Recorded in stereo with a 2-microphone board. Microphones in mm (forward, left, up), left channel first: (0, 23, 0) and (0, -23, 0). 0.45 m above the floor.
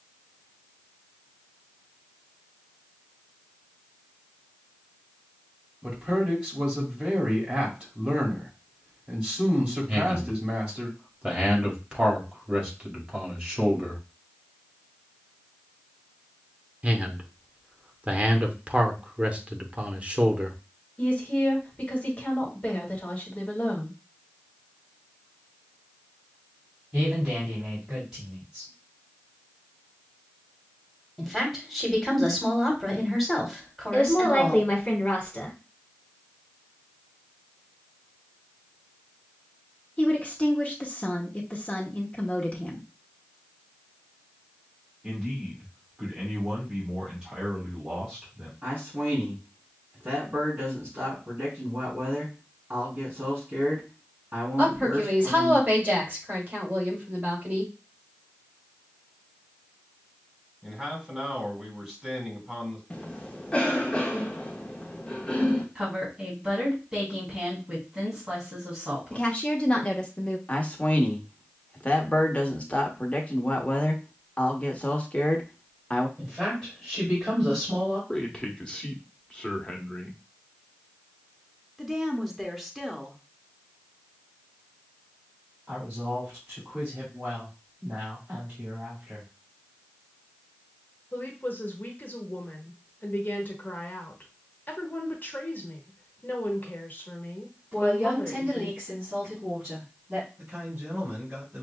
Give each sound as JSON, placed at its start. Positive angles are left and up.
{"t": 5.8, "sound": "a man speaking", "side_deg": -25, "distance_m": 2.0}
{"t": 9.9, "sound": "a man speaking", "side_deg": -20, "distance_m": 1.8}
{"t": 16.8, "sound": "a man speaking", "side_deg": -30, "distance_m": 0.8}
{"t": 21.0, "sound": "a woman speaking", "side_deg": 30, "distance_m": 1.4}
{"t": 26.9, "sound": "a man speaking", "side_deg": -20, "distance_m": 3.0}
{"t": 31.2, "sound": "a woman speaking", "side_deg": 0, "distance_m": 1.5}
{"t": 33.9, "sound": "a woman speaking", "side_deg": 25, "distance_m": 1.5}
{"t": 40.0, "sound": "a woman speaking", "side_deg": 30, "distance_m": 1.1}
{"t": 45.0, "sound": "a man speaking", "side_deg": -25, "distance_m": 2.5}
{"t": 48.6, "sound": "a man speaking", "side_deg": -45, "distance_m": 3.5}
{"t": 54.6, "sound": "a woman speaking", "side_deg": -40, "distance_m": 2.0}
{"t": 60.6, "sound": "a man speaking", "side_deg": -15, "distance_m": 2.5}
{"t": 62.9, "sound": "a cough", "side_deg": 20, "distance_m": 0.9}
{"t": 65.8, "sound": "a woman speaking", "side_deg": -20, "distance_m": 3.0}
{"t": 69.1, "sound": "a woman speaking", "side_deg": 20, "distance_m": 0.8}
{"t": 70.5, "sound": "a man speaking", "side_deg": 30, "distance_m": 0.9}
{"t": 76.2, "sound": "a woman speaking", "side_deg": -15, "distance_m": 2.5}
{"t": 78.1, "sound": "a man speaking", "side_deg": 20, "distance_m": 1.0}
{"t": 81.8, "sound": "a woman speaking", "side_deg": 0, "distance_m": 1.0}
{"t": 85.7, "sound": "a woman speaking", "side_deg": -30, "distance_m": 2.0}
{"t": 91.1, "sound": "a woman speaking", "side_deg": 40, "distance_m": 1.1}
{"t": 97.7, "sound": "a woman speaking", "side_deg": -25, "distance_m": 3.5}
{"t": 100.4, "sound": "a man speaking", "side_deg": -40, "distance_m": 3.5}